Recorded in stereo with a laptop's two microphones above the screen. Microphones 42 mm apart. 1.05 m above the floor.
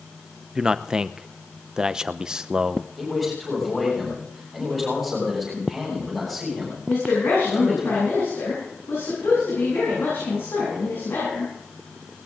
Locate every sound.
0.6 s a man speaking: 20° right (ahead or behind), 0.7 m
3.0 s a man speaking: centre (ahead or behind), 6.5 m
6.9 s a woman speaking: 80° left, 9 m